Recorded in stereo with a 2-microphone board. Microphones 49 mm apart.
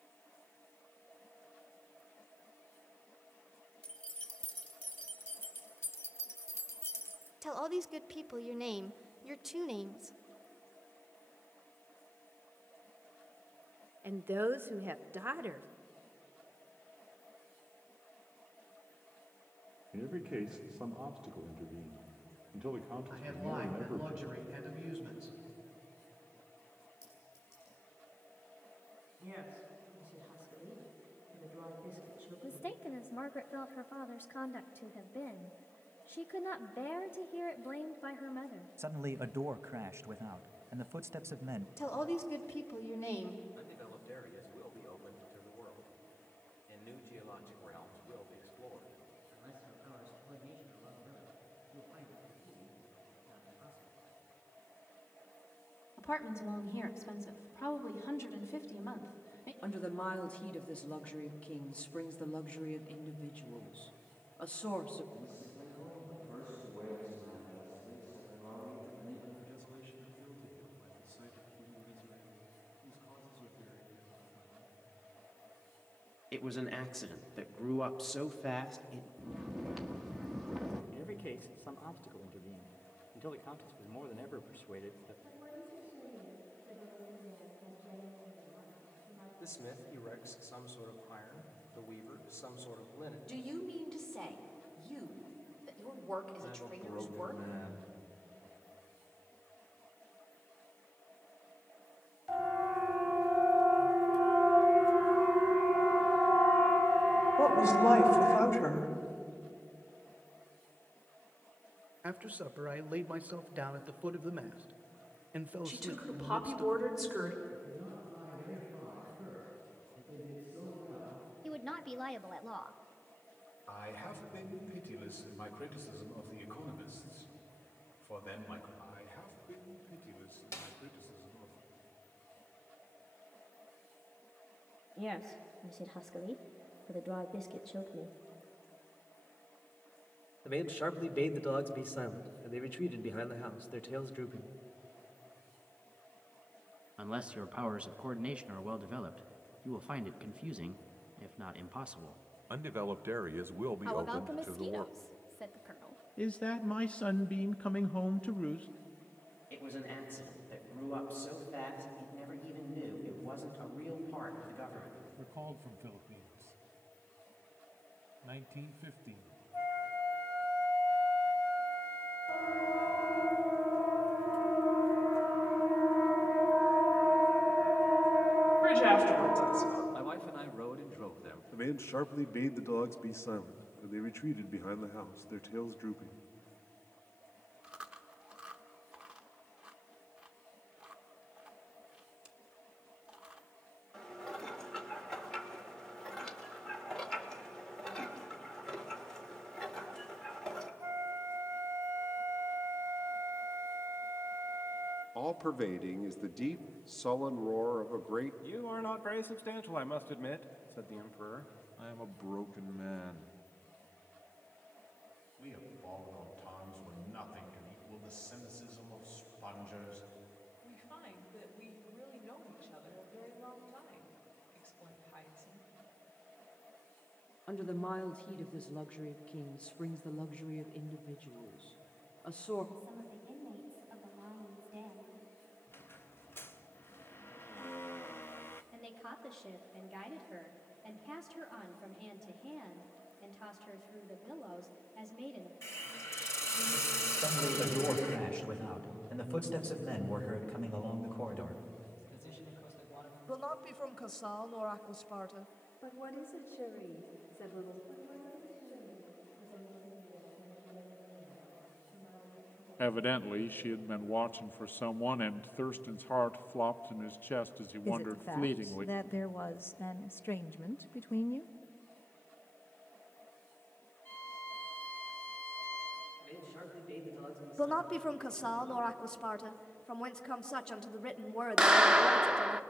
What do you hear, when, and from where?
3.8 s keys jangling: 25° left (ahead or behind), 2.5 m; by 7.3 s 55° left (ahead or behind), 1.2 m
7.4 s a woman speaking: 5° right (ahead or behind), 0.5 m
14.0 s a woman speaking: 50° right (ahead or behind), 0.6 m
19.9 s a man speaking: 20° right (ahead or behind), 1.3 m
23.1 s a man speaking: 15° right (ahead or behind), 6 m
27.0 s a clink: 15° right (ahead or behind), 8 m
29.2 s a woman speaking: 30° right (ahead or behind), 8 m
32.4 s a woman speaking: 55° left (ahead or behind), 0.8 m
38.8 s a man speaking: 65° right (ahead or behind), 0.6 m
41.8 s a woman speaking: 70° left (ahead or behind), 2.5 m
43.6 s a man speaking: 55° left (ahead or behind), 3 m
49.3 s a man speaking: 35° right (ahead or behind), 9.5 m
56.0 s a woman speaking: 70° left (ahead or behind), 2.5 m
59.6 s a woman speaking: 25° left (ahead or behind), 1.7 m
65.1 s a man speaking: 30° left (ahead or behind), 9 m
69.4 s a man speaking: 30° left (ahead or behind), 8 m
76.3 s a man speaking: 5° left (ahead or behind), 0.9 m
79.2 s snoring: centre (ahead or behind), 1.4 m
80.9 s a man speaking: 40° left (ahead or behind), 1.1 m
85.2 s a woman speaking: 35° right (ahead or behind), 8 m
89.4 s a man speaking: 75° left (ahead or behind), 2.5 m
93.3 s a woman speaking: 10° left (ahead or behind), 3 m
96.4 s a man speaking: 55° left (ahead or behind), 3 m
102.3 s a siren: 10° right (ahead or behind), 5 m; by 108.4 s 30° left (ahead or behind), 3 m
107.4 s a woman speaking: 80° left, 3 m
112.0 s a man speaking: 30° right (ahead or behind), 0.8 m
115.7 s a woman speaking: 10° right (ahead or behind), 3 m
117.5 s a man speaking: 35° right (ahead or behind), 8.5 m
121.4 s a woman speaking: 5° left (ahead or behind), 0.9 m
123.7 s a man speaking: 40° left (ahead or behind), 4 m
128.8 s a man speaking: 35° left (ahead or behind), 2.5 m
130.5 s a snare drum: 80° left, 1.5 m
135.0 s a woman speaking: 5° left (ahead or behind), 1.0 m
140.4 s a man speaking: 40° left (ahead or behind), 1.1 m
147.0 s a man speaking: 20° right (ahead or behind), 0.9 m
152.5 s a man speaking: 50° right (ahead or behind), 0.6 m
153.8 s a woman speaking: centre (ahead or behind), 0.9 m
156.2 s a man speaking: 25° left (ahead or behind), 0.5 m
159.5 s a man speaking: 40° left (ahead or behind), 5.5 m
165.2 s a man speaking: 60° right (ahead or behind), 0.7 m
169.5 s a flute: 35° left (ahead or behind), 5.5 m
172.3 s a siren: 40° left (ahead or behind), 5 m; by 179.6 s 15° left (ahead or behind), 11 m
178.6 s a woman speaking: 25° left (ahead or behind), 5.5 m
179.9 s a man speaking: 25° left (ahead or behind), 1.4 m
181.5 s a man speaking: 70° left (ahead or behind), 0.8 m
187.6 s chewing: 20° right (ahead or behind), 1.0 m
193.9 s dishes clattering: 10° left (ahead or behind), 1.7 m
200.8 s a flute: 75° right (ahead or behind), 0.9 m
205.2 s a man speaking: 5° left (ahead or behind), 0.8 m
208.4 s a man speaking: 45° left (ahead or behind), 0.9 m
211.8 s a man speaking: 10° left (ahead or behind), 0.7 m
215.4 s a man speaking: 25° left (ahead or behind), 4.5 m
220.6 s a woman speaking: 30° left (ahead or behind), 4 m
227.5 s a woman speaking: 25° left (ahead or behind), 0.9 m
232.8 s a woman speaking: 30° right (ahead or behind), 6 m
235.7 s a squeak: 50° left (ahead or behind), 0.6 m
238.7 s a woman speaking: 5° left (ahead or behind), 2.5 m
245.6 s a hiss: 85° left, 2 m
247.2 s a man speaking: 25° left (ahead or behind), 3.5 m
251.9 s a man speaking: 60° left (ahead or behind), 4 m
253.3 s a woman speaking: 15° left (ahead or behind), 1.0 m
255.8 s a woman speaking: 55° left (ahead or behind), 2.5 m
257.9 s a woman speaking: 25° right (ahead or behind), 8.5 m
262.8 s a man speaking: 45° left (ahead or behind), 0.5 m
267.9 s a woman speaking: 50° left (ahead or behind), 0.5 m
274.1 s a violin: 40° left (ahead or behind), 3 m
276.2 s a man speaking: 20° left (ahead or behind), 9 m
277.6 s a woman speaking: 15° left (ahead or behind), 0.8 m
281.6 s a clap: 15° right (ahead or behind), 0.7 m